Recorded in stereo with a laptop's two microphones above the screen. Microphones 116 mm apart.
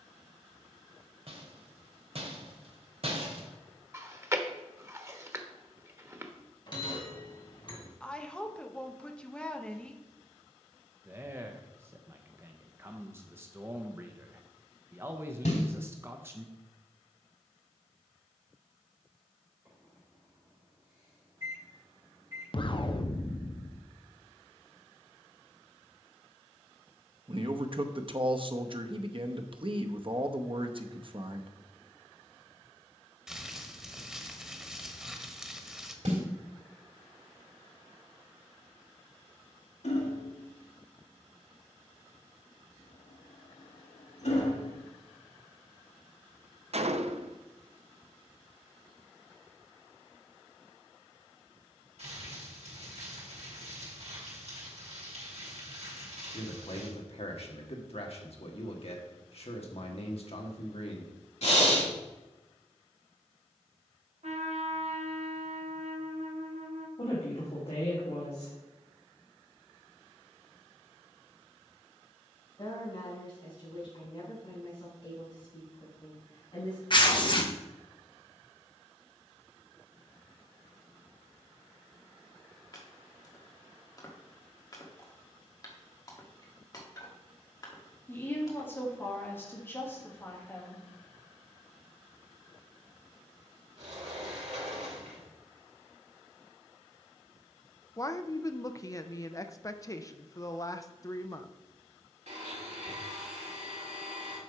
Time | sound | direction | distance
1.3 | a rattle | 55° right (ahead or behind) | 1.3 m
3.9 | chewing | 25° right (ahead or behind) | 1.1 m
6.7 | a bell | 45° left (ahead or behind) | 1.6 m
8.0 | a woman speaking | 5° left (ahead or behind) | 0.7 m
11.1 | a man speaking | 20° right (ahead or behind) | 0.8 m
15.4 | a snare drum | 80° left | 3 m
19.6 | a microwave | 25° right (ahead or behind) | 4 m
22.5 | an explosion | 45° left (ahead or behind) | 0.5 m
27.3 | a man speaking | 45° right (ahead or behind) | 0.8 m
33.3 | crumpling | 5° right (ahead or behind) | 1.2 m
36.0 | a snare drum | 85° right | 3 m
39.8 | hammering | 70° left (ahead or behind) | 1.6 m
46.7 | a gunshot | 65° right (ahead or behind) | 0.6 m
52.0 | crumpling | 65° right (ahead or behind) | 3 m
56.3 | a man speaking | 60° left (ahead or behind) | 1.4 m
61.4 | breathing | 70° left (ahead or behind) | 2.5 m
64.2 | a trumpet | 75° right (ahead or behind) | 1.1 m
67.0 | a woman speaking | 50° left (ahead or behind) | 1.8 m
72.6 | a woman speaking | 40° left (ahead or behind) | 4.5 m
76.9 | tearing paper | 45° left (ahead or behind) | 0.9 m
82.7 | chopping | 30° left (ahead or behind) | 1.2 m
88.1 | a woman speaking | 20° left (ahead or behind) | 1.8 m
93.8 | a sliding door | 80° right | 2.5 m
98.0 | a woman speaking | 30° left (ahead or behind) | 0.5 m
102.3 | a blender | 80° right | 2.5 m